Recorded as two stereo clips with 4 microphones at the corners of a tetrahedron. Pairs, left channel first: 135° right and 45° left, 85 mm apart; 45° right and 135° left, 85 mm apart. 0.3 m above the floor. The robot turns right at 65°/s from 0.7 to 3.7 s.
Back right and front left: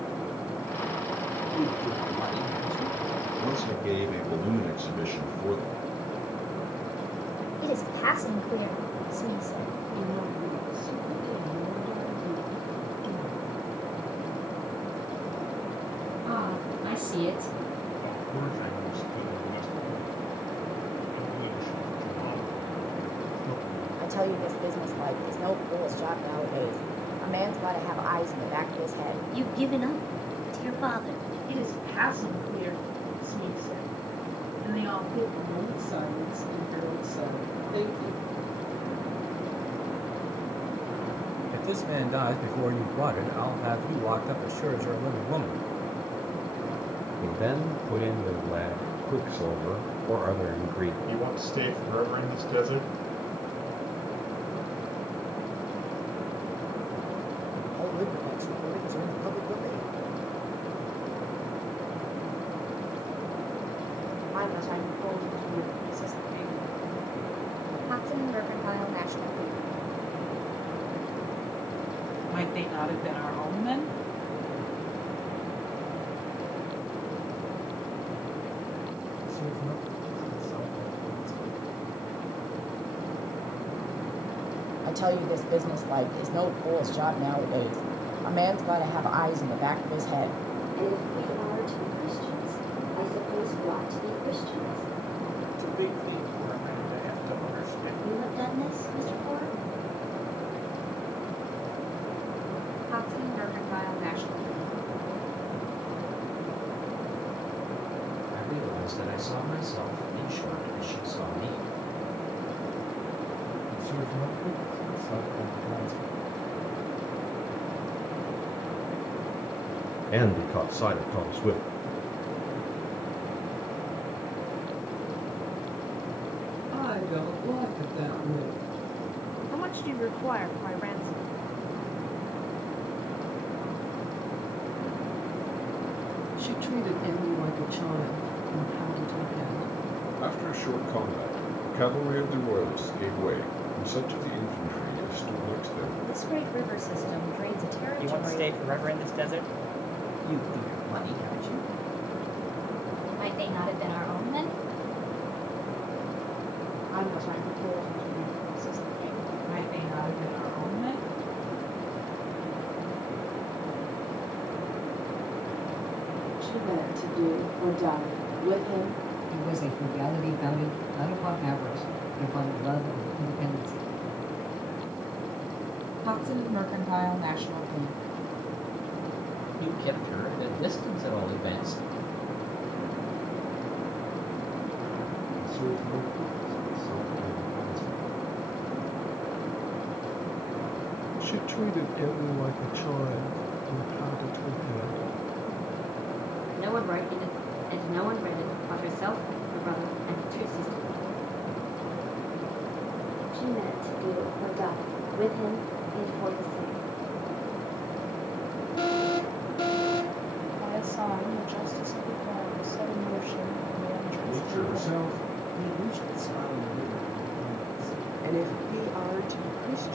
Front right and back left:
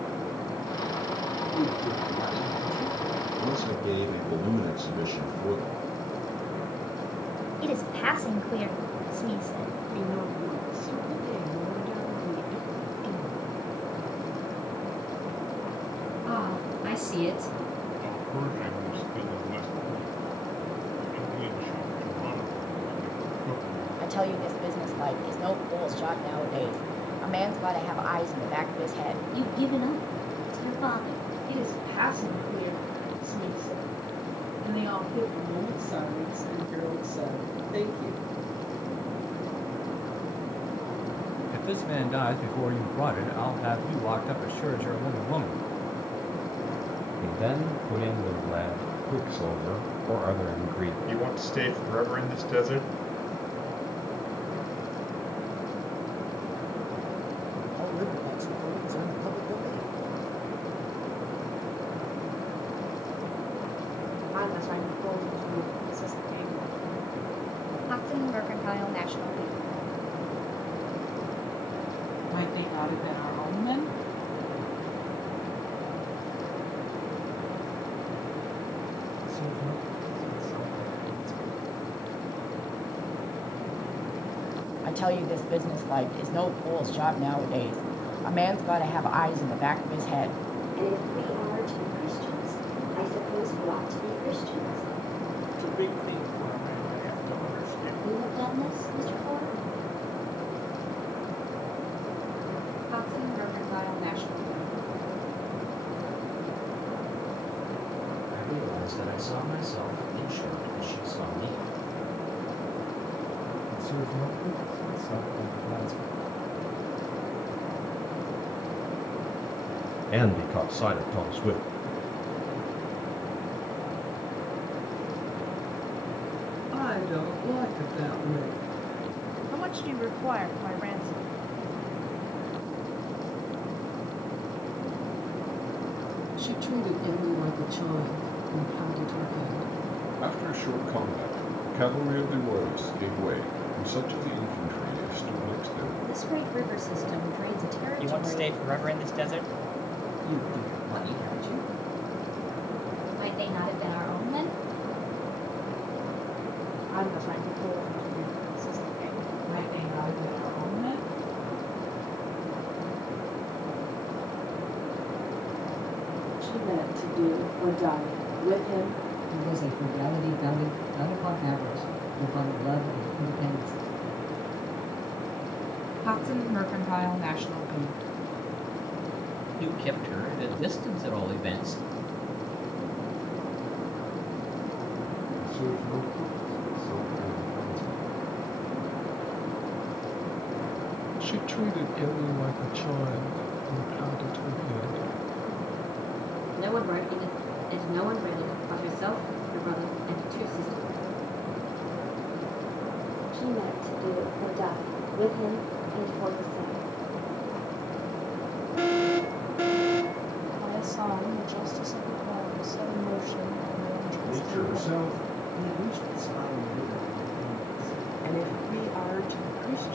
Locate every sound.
1.5 s a man speaking: 65° right, 7 m; by 3.0 s 30° left, 7 m
3.4 s a man speaking: 85° left, 3 m; by 5.8 s 105° left, 3 m
7.6 s a woman speaking: 115° right, 1.7 m
9.9 s a woman speaking: 55° left, 2 m
16.2 s a woman speaking: 55° left, 4.5 m
18.0 s a man speaking: 155° right, 2 m
24.0 s a woman speaking: 60° left, 1.1 m
29.3 s a woman speaking: 50° right, 2.5 m
31.5 s a woman speaking: 110° left, 5.5 m
35.3 s a woman speaking: 65° left, 6 m
41.5 s a man speaking: 10° left, 1.2 m
47.2 s a man speaking: 85° left, 1.0 m
51.1 s a man speaking: 45° left, 3 m
57.7 s a man speaking: 90° left, 1.4 m
64.3 s a woman speaking: 85° left, 3 m
67.9 s a woman speaking: 25° left, 1.1 m
72.3 s a woman speaking: 50° right, 2.5 m
79.2 s a man speaking: 175° left, 3 m
84.8 s a woman speaking: 25° left, 1.3 m
90.8 s a woman speaking: 65° left, 5 m
95.5 s a man speaking: 5° left, 2 m
98.0 s a woman speaking: 105° left, 6 m
102.9 s a woman speaking: 105° left, 5 m
108.3 s a man speaking: 90° left, 4.5 m
113.7 s a man speaking: 75° right, 1.8 m
120.1 s a man speaking: 105° right, 1.0 m
126.7 s a woman speaking: 50° left, 4 m
129.5 s a woman speaking: 165° right, 0.9 m
136.4 s a woman speaking: 105° left, 2 m
140.2 s a man speaking: straight behind, 2.0 m
146.1 s a woman speaking: 170° left, 2.0 m
148.0 s a man speaking: 30° left, 1.1 m
150.2 s a man speaking: 95° left, 3.5 m
153.2 s a woman speaking: 95° left, 4 m
156.9 s a woman speaking: 80° left, 4.5 m
159.5 s a woman speaking: 105° left, 4 m
166.4 s a woman speaking: 80° left, 7.5 m
169.3 s a man speaking: 125° left, 4 m
176.1 s a woman speaking: 35° left, 3 m
179.6 s a man speaking: 130° right, 2 m
185.4 s a man speaking: 30° left, 2.5 m
191.2 s a woman speaking: 105° right, 1.0 m
196.6 s a woman speaking: 105° left, 3.5 m
203.3 s a woman speaking: 105° left, 6 m
208.8 s an alarm: 155° right, 2.5 m
210.6 s a woman speaking: 105° left, 1.8 m
214.3 s a man speaking: 95° left, 8.5 m
215.6 s a man speaking: 100° left, 4 m
218.2 s a woman speaking: 5° left, 1.2 m